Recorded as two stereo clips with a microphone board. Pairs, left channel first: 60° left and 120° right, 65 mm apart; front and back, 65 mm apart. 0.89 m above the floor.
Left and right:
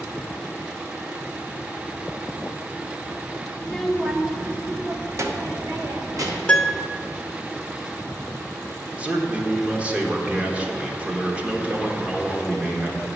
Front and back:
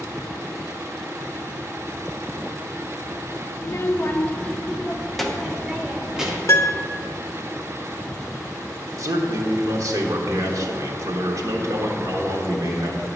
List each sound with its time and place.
3.6 s a child speaking: 10° right, 0.6 m; by 6.4 s 100° right, 1.6 m
6.5 s a piano: 10° right, 0.6 m
9.0 s a man speaking: 170° left, 1.2 m